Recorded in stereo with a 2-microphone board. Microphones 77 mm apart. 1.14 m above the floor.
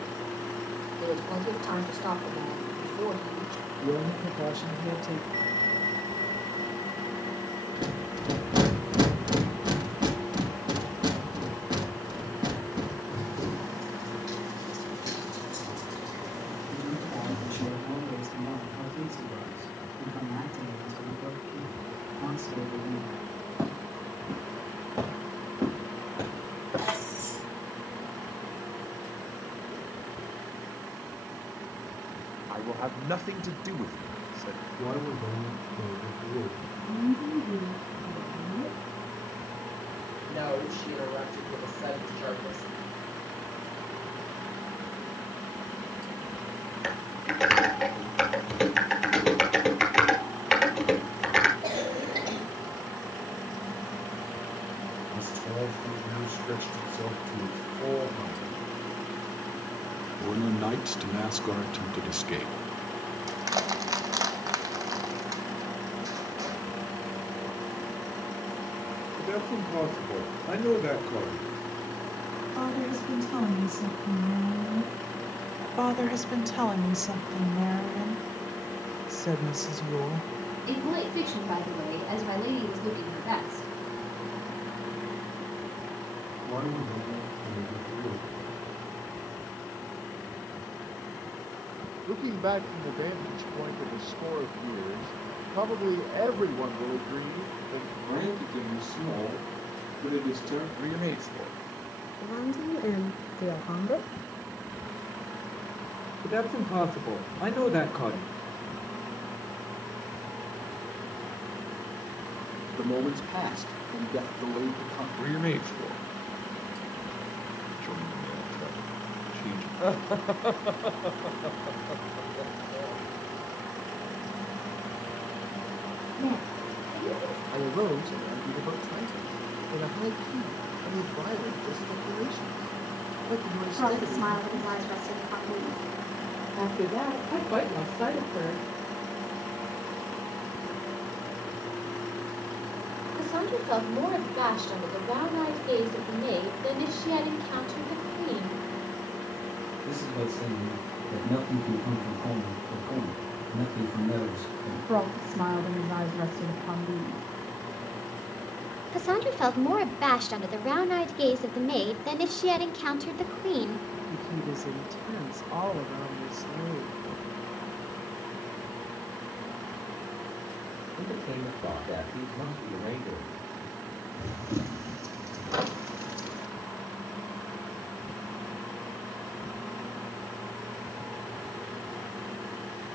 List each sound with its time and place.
1.0 s a woman speaking: 70° right (ahead or behind), 5 m
3.8 s a man speaking: 60° right (ahead or behind), 1.6 m
5.3 s a bell: 45° right (ahead or behind), 2 m
7.8 s a rattle: 75° right (ahead or behind), 1.7 m
13.1 s running footsteps: 65° right (ahead or behind), 10 m; by 17.7 s 60° right (ahead or behind), 3.5 m
16.7 s a man speaking: 40° right (ahead or behind), 7.5 m
23.6 s footsteps: 55° right (ahead or behind), 6 m; by 26.8 s 65° right (ahead or behind), 8.5 m
26.8 s keys jangling: 35° right (ahead or behind), 4 m
32.5 s a man speaking: 45° right (ahead or behind), 0.9 m
34.8 s a man speaking: centre (ahead or behind), 4.5 m
36.8 s a woman speaking: 70° right (ahead or behind), 8 m
40.2 s a woman speaking: 50° right (ahead or behind), 4.5 m
46.8 s typing on a keyboard: centre (ahead or behind), 3 m
51.6 s a cough: 70° right (ahead or behind), 3 m
55.1 s a man speaking: 25° right (ahead or behind), 4.5 m
60.2 s a man speaking: 10° right (ahead or behind), 0.8 m
63.3 s crushing: 55° right (ahead or behind), 0.7 m
69.2 s a man speaking: centre (ahead or behind), 3 m
72.5 s a woman speaking: 15° right (ahead or behind), 5.5 m
75.8 s a woman speaking: 5° right (ahead or behind), 0.9 m
80.7 s a woman speaking: 55° right (ahead or behind), 8.5 m
86.5 s a man speaking: 50° right (ahead or behind), 9 m
92.1 s a man speaking: 70° right (ahead or behind), 0.9 m
98.0 s a man speaking: 85° right, 8 m
100.8 s a man speaking: 50° right (ahead or behind), 0.8 m
102.2 s a woman speaking: 50° left (ahead or behind), 0.6 m
106.2 s a man speaking: 10° left (ahead or behind), 0.9 m
112.8 s a man speaking: 75° right (ahead or behind), 1.8 m
115.2 s a man speaking: 15° left (ahead or behind), 1.0 m
119.8 s laughter: 15° left (ahead or behind), 0.7 m
126.2 s a woman speaking: 55° right (ahead or behind), 6.5 m
127.5 s a man speaking: 80° right, 0.9 m
133.8 s a woman speaking: 45° right (ahead or behind), 8 m
136.6 s a woman speaking: centre (ahead or behind), 3.5 m
143.2 s a woman speaking: 75° right (ahead or behind), 4 m
149.8 s a man speaking: 55° right (ahead or behind), 6 m
154.9 s a woman speaking: 35° right (ahead or behind), 1.1 m
158.9 s a woman speaking: 5° left (ahead or behind), 1.2 m
164.1 s a woman speaking: 50° right (ahead or behind), 1.1 m
171.0 s a man speaking: 85° right, 4 m
174.2 s running footsteps: 30° right (ahead or behind), 1.9 m; by 176.5 s 25° right (ahead or behind), 1.9 m
175.5 s a microwave: 55° right (ahead or behind), 1.4 m